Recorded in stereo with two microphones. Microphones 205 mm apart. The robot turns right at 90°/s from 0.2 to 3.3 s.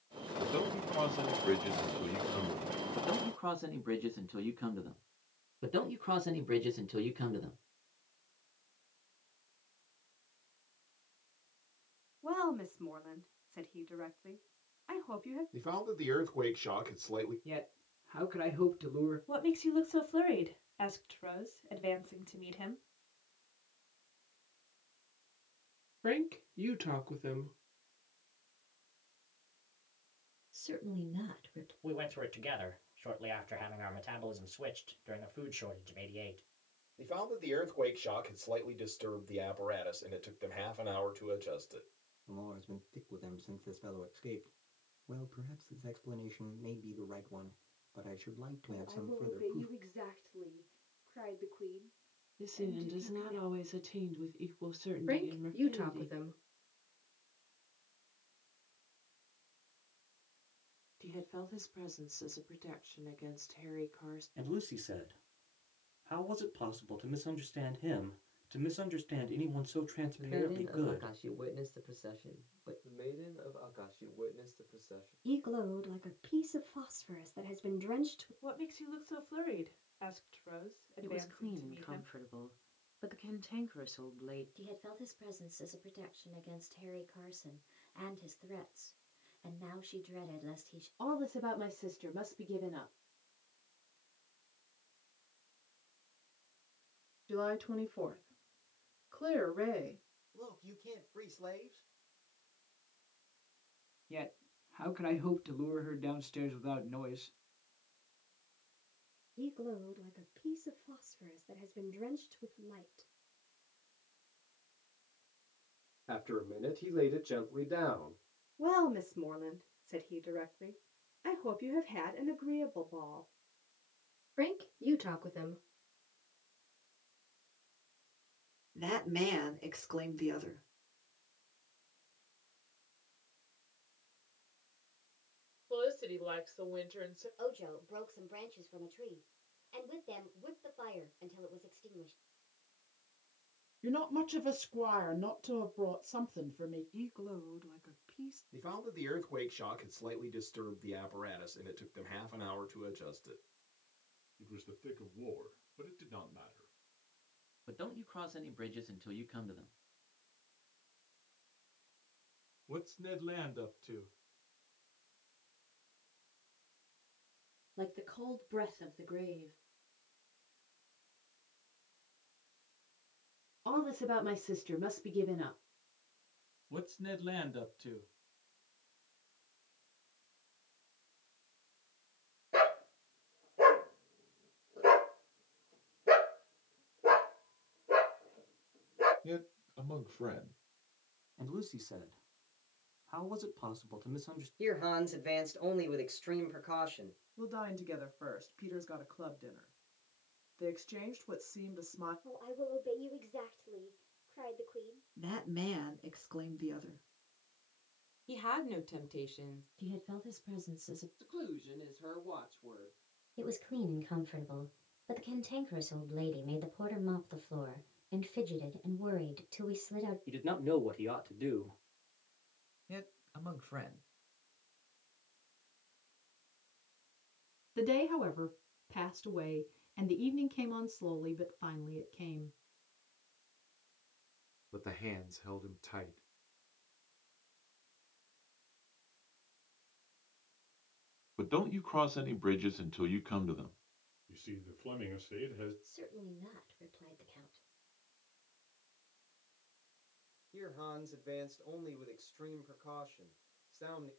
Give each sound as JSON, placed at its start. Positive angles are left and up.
{"t": 0.4, "sound": "a man speaking", "azimuth_deg": -15, "distance_m": 2.5}
{"t": 3.0, "sound": "a man speaking", "azimuth_deg": 165, "distance_m": 1.2}
{"t": 5.6, "sound": "a man speaking", "side_deg": -40, "distance_m": 1.2}
{"t": 12.2, "sound": "a woman speaking", "side_deg": -5, "distance_m": 1.0}
{"t": 15.5, "sound": "a man speaking", "side_deg": -20, "distance_m": 1.3}
{"t": 17.4, "sound": "a man speaking", "side_deg": -30, "distance_m": 2.0}
{"t": 19.3, "sound": "a woman speaking", "side_deg": 30, "distance_m": 1.3}
{"t": 26.0, "sound": "a woman speaking", "side_deg": -40, "distance_m": 1.4}
{"t": 30.5, "sound": "a woman speaking", "side_deg": -35, "distance_m": 1.6}
{"t": 31.8, "sound": "a man speaking", "side_deg": -15, "distance_m": 3.0}
{"t": 37.0, "sound": "a man speaking", "side_deg": -45, "distance_m": 3.0}
{"t": 42.3, "sound": "a man speaking", "side_deg": -25, "distance_m": 1.3}
{"t": 48.7, "sound": "a woman speaking", "side_deg": -50, "distance_m": 2.5}
{"t": 52.4, "sound": "a woman speaking", "side_deg": -35, "distance_m": 1.3}
{"t": 55.1, "sound": "a woman speaking", "side_deg": -10, "distance_m": 2.0}
{"t": 61.0, "sound": "a woman speaking", "side_deg": 15, "distance_m": 1.4}
{"t": 64.4, "sound": "a man speaking", "side_deg": -35, "distance_m": 1.7}
{"t": 70.2, "sound": "a man speaking", "side_deg": -25, "distance_m": 1.2}
{"t": 72.8, "sound": "a man speaking", "side_deg": -20, "distance_m": 2.5}
{"t": 75.2, "sound": "a woman speaking", "side_deg": -25, "distance_m": 1.1}
{"t": 78.4, "sound": "a woman speaking", "side_deg": 25, "distance_m": 1.3}
{"t": 81.0, "sound": "a woman speaking", "side_deg": 10, "distance_m": 1.3}
{"t": 84.5, "sound": "a woman speaking", "side_deg": -5, "distance_m": 2.0}
{"t": 91.0, "sound": "a woman speaking", "side_deg": -55, "distance_m": 3.0}
{"t": 97.3, "sound": "a woman speaking", "side_deg": -5, "distance_m": 2.0}
{"t": 100.3, "sound": "a man speaking", "side_deg": -15, "distance_m": 2.5}
{"t": 104.1, "sound": "a man speaking", "side_deg": 0, "distance_m": 1.0}
{"t": 109.4, "sound": "a woman speaking", "side_deg": -40, "distance_m": 2.5}
{"t": 116.1, "sound": "a man speaking", "side_deg": -15, "distance_m": 2.0}
{"t": 118.6, "sound": "a woman speaking", "side_deg": -40, "distance_m": 2.5}
{"t": 124.4, "sound": "a woman speaking", "side_deg": -10, "distance_m": 2.0}
{"t": 128.8, "sound": "a woman speaking", "side_deg": -40, "distance_m": 2.0}
{"t": 135.7, "sound": "a woman speaking", "side_deg": -20, "distance_m": 3.0}
{"t": 137.4, "sound": "a woman speaking", "side_deg": -25, "distance_m": 3.0}
{"t": 143.8, "sound": "a woman speaking", "side_deg": -35, "distance_m": 1.6}
{"t": 146.9, "sound": "a woman speaking", "side_deg": -5, "distance_m": 1.3}
{"t": 148.5, "sound": "a man speaking", "side_deg": -15, "distance_m": 1.7}
{"t": 154.4, "sound": "a man speaking", "side_deg": -45, "distance_m": 3.5}
{"t": 157.7, "sound": "a man speaking", "side_deg": 5, "distance_m": 1.9}
{"t": 162.7, "sound": "a man speaking", "side_deg": -20, "distance_m": 1.7}
{"t": 167.8, "sound": "a woman speaking", "side_deg": -45, "distance_m": 1.6}
{"t": 173.7, "sound": "a woman speaking", "side_deg": -40, "distance_m": 1.3}
{"t": 176.7, "sound": "a man speaking", "side_deg": -25, "distance_m": 1.6}
{"t": 182.5, "sound": "a dog barking", "side_deg": -50, "distance_m": 2.0}
{"t": 189.2, "sound": "a man speaking", "side_deg": -30, "distance_m": 2.5}
{"t": 191.4, "sound": "a man speaking", "side_deg": -20, "distance_m": 1.1}
{"t": 194.6, "sound": "a man speaking", "side_deg": -50, "distance_m": 2.5}
{"t": 197.4, "sound": "a woman speaking", "side_deg": -15, "distance_m": 1.3}
{"t": 202.2, "sound": "a woman speaking", "side_deg": -25, "distance_m": 3.0}
{"t": 205.2, "sound": "a woman speaking", "side_deg": -25, "distance_m": 1.6}
{"t": 208.3, "sound": "a woman speaking", "side_deg": 25, "distance_m": 1.2}
{"t": 209.8, "sound": "a woman speaking", "side_deg": -25, "distance_m": 1.3}
{"t": 211.2, "sound": "a woman speaking", "side_deg": -25, "distance_m": 1.9}
{"t": 213.4, "sound": "a woman speaking", "side_deg": -25, "distance_m": 3.0}
{"t": 220.3, "sound": "a man speaking", "side_deg": -45, "distance_m": 2.5}
{"t": 222.9, "sound": "a man speaking", "side_deg": -10, "distance_m": 1.1}
{"t": 227.8, "sound": "a woman speaking", "side_deg": 30, "distance_m": 1.7}
{"t": 234.7, "sound": "a man speaking", "side_deg": 15, "distance_m": 1.3}
{"t": 241.4, "sound": "a man speaking", "side_deg": 5, "distance_m": 1.3}
{"t": 244.3, "sound": "a man speaking", "side_deg": -35, "distance_m": 1.8}
{"t": 245.8, "sound": "a woman speaking", "side_deg": -45, "distance_m": 2.0}
{"t": 250.5, "sound": "a man speaking", "side_deg": -15, "distance_m": 2.0}